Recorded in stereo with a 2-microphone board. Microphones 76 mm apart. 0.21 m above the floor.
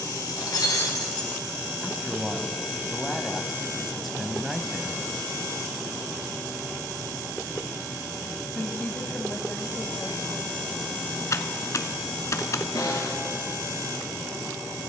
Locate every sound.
0.4 s breaking glass: 60° left (ahead or behind), 2.5 m
1.8 s a man speaking: centre (ahead or behind), 1.0 m
8.6 s a woman speaking: 20° left (ahead or behind), 1.0 m
11.3 s typing on a keyboard: 45° left (ahead or behind), 0.8 m
12.8 s a snare drum: 65° left (ahead or behind), 4 m